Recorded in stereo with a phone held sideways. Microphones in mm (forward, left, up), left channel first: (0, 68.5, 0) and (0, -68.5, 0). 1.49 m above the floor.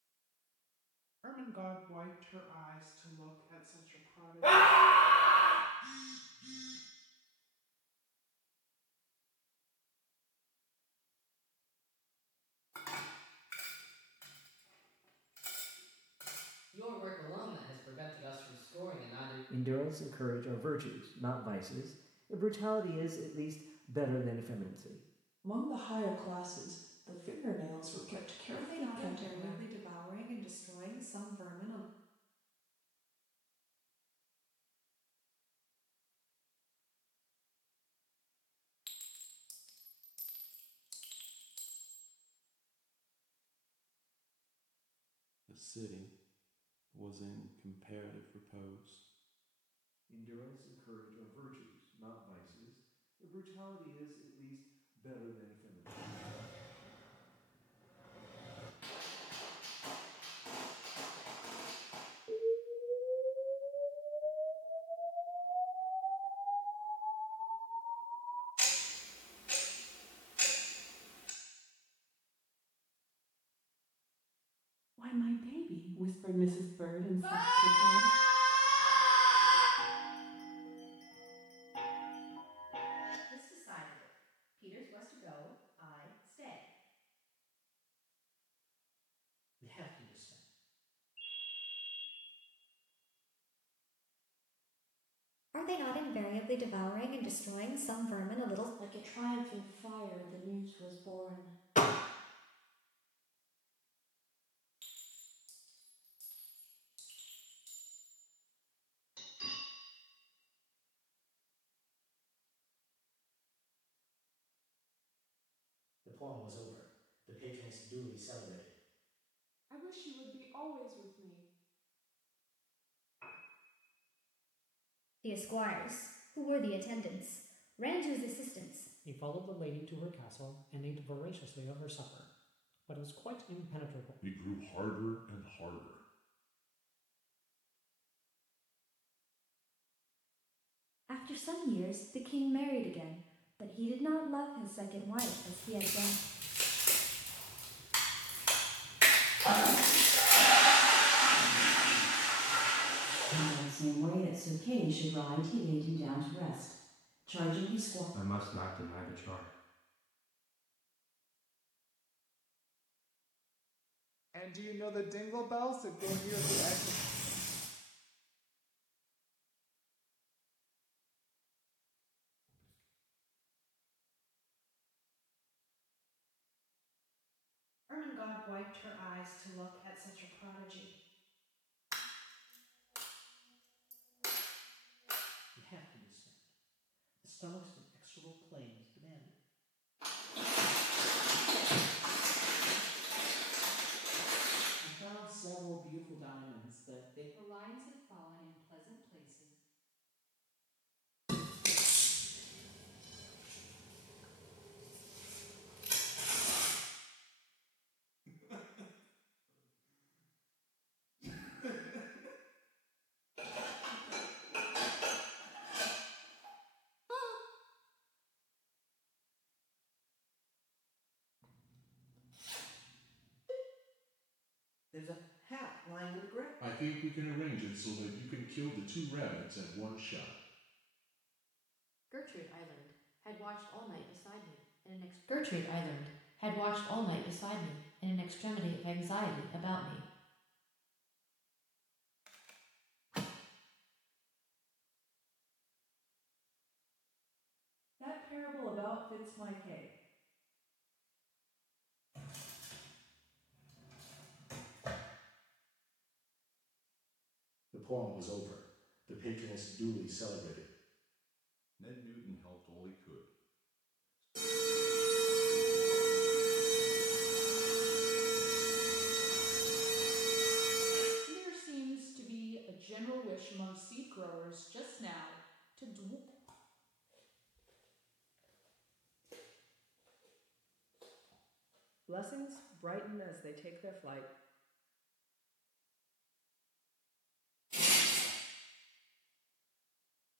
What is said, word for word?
Ermengarde wiped her eyes to look at such a prodigy. Ah! Your work alone has prevented us from scoring a ninety. Endurance and courage are virtues, not vices. And brutality is, at least, better than effeminacy. Among the higher classes, the fingernails were kept carefully kept deliberately devouring and destroying some vermin on. The city was in comparative repose. Endurance and courage are virtues, not vices. But brutality is, at least, better than effeminacy. Why, my baby, whispered Missus Bird in such surprise. This decided it. Peters was to go, I stay. We have to decide. Are they not invariably devouring and destroying some vermin a little? Like a triumphant fire, the news was born. The poem was over. The patrons duly celebrated. I wish you would be always with me. The esquires, who were the attendants, ran to his assistance. He followed the lady to her castle and ate voraciously of her supper, but it was quite impenetrable. It grew harder and harder. After some years, the king married again, but he did not love his second wife as he had done. In the same way that Sir Kay should ride, he laid him down to rest. Charging his squaw. I must not deny the charge. And do you know the dingle bells that go near the exit? Ermengarde wiped her eyes to look at such a prodigy. You have to understand. The stomach's inexorable claims demanded. I found several beautiful diamonds that they... The lines had fallen in pleasant places. There's a hat lying on the ground. I think we can arrange it so that you can kill the two rabbits at one shot. Gertrude, I learned, had watched all night beside me in an ex- Gertrude, I learned, had watched all night beside me in an extremity of anxiety about me. That parable about fits my case. The poem was over. The patroness duly celebrated. Ned Newton helped all he could. There seems to be a general wish among seed growers just now to dwarf. Blessings brighten as they take their flight.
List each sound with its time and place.
1.2 s a woman speaking: 80° right, 0.7 m; by 4.8 s 30° right (ahead or behind), 3.5 m
4.4 s a scream: 45° left (ahead or behind), 0.8 m
5.8 s a phone buzzing: 60° right (ahead or behind), 1.5 m
12.8 s dishes clattering: 20° left (ahead or behind), 0.7 m
16.7 s a man speaking: 65° right (ahead or behind), 2.5 m
19.5 s a man speaking: 25° right (ahead or behind), 0.7 m
25.4 s a woman speaking: 55° right (ahead or behind), 1.6 m
28.5 s a woman speaking: 70° right (ahead or behind), 1.4 m
38.9 s a clink: centre (ahead or behind), 0.7 m
45.5 s a man speaking: 65° right (ahead or behind), 0.7 m
50.1 s a man speaking: 70° right (ahead or behind), 2.0 m
55.9 s a drawer: 15° left (ahead or behind), 0.5 m
58.8 s a gunshot: 15° left (ahead or behind), 1.5 m
62.3 s an explosion: centre (ahead or behind), 2 m
68.6 s ticking: 10° left (ahead or behind), 1.1 m
75.0 s a woman speaking: 10° right (ahead or behind), 1.1 m
77.2 s a shout: 40° left (ahead or behind), 0.7 m
79.8 s a chime: 55° left (ahead or behind), 0.6 m
83.3 s a woman speaking: 85° right, 2.5 m
89.6 s a man speaking: 10° left (ahead or behind), 2.5 m
91.2 s a ringtone: 80° right, 3 m
95.5 s a woman speaking: 65° left (ahead or behind), 0.7 m
98.8 s a woman speaking: 50° right (ahead or behind), 2 m
101.8 s a door slam: 65° left (ahead or behind), 0.5 m
104.8 s a clink: 55° right (ahead or behind), 1.5 m
109.2 s cutlery clinking: 15° right (ahead or behind), 2 m
116.0 s a man speaking: 60° right (ahead or behind), 3 m
119.7 s a woman speaking: 25° right (ahead or behind), 1.0 m
123.2 s a piano: 5° left (ahead or behind), 2 m
125.2 s a woman speaking: 70° left (ahead or behind), 0.7 m
129.1 s a man speaking: 55° left (ahead or behind), 0.6 m
134.2 s a man speaking: 75° left (ahead or behind), 0.8 m
141.1 s a woman speaking: 15° right (ahead or behind), 0.9 m
145.2 s a crack: 20° right (ahead or behind), 1.8 m
149.4 s a toilet flushing: 15° right (ahead or behind), 2.5 m
153.3 s a woman speaking: 25° right (ahead or behind), 1.7 m
158.1 s a man speaking: 40° left (ahead or behind), 1.4 m
164.3 s a woman speaking: 20° left (ahead or behind), 0.6 m
166.0 s tearing paper: 65° left (ahead or behind), 0.7 m
172.5 s whispering: 60° right (ahead or behind), 1.2 m
177.9 s a woman speaking: 55° right (ahead or behind), 3.5 m
181.9 s a dropped coin: 20° right (ahead or behind), 0.8 m
185.6 s a man speaking: 70° right (ahead or behind), 1.1 m
190.0 s crumpling: 50° right (ahead or behind), 3 m
194.8 s a woman speaking: 85° right, 2 m
197.3 s a woman speaking: 60° right (ahead or behind), 3.5 m
201.3 s chewing: 30° right (ahead or behind), 1.5 m
208.3 s laughter: 55° right (ahead or behind), 2.5 m
213.4 s dishes clattering: 55° right (ahead or behind), 2 m
217.1 s a squeak: 5° right (ahead or behind), 0.6 m
221.4 s a zipper: 30° right (ahead or behind), 0.8 m
223.5 s a cowbell: 20° right (ahead or behind), 1.1 m
224.9 s a man speaking: 15° left (ahead or behind), 2.0 m
226.6 s a man speaking: 80° right, 1.4 m
232.1 s a woman speaking: 20° left (ahead or behind), 1.0 m
235.3 s a woman speaking: 45° left (ahead or behind), 0.9 m
242.3 s a rattle: 10° right (ahead or behind), 0.6 m
248.0 s a woman speaking: 55° right (ahead or behind), 2 m
252.2 s a drawer: 25° right (ahead or behind), 1.6 m
257.7 s a man speaking: 80° right, 2 m
261.8 s a man speaking: 30° left (ahead or behind), 1.2 m
264.4 s an alarm: 75° right (ahead or behind), 3 m
271.3 s a woman speaking: 40° right (ahead or behind), 1.1 m
276.3 s footsteps: 30° left (ahead or behind), 1.7 m; by 282.7 s 50° right (ahead or behind), 3 m
282.1 s a woman speaking: 70° right (ahead or behind), 0.7 m
287.7 s a rattle: 70° right (ahead or behind), 2.5 m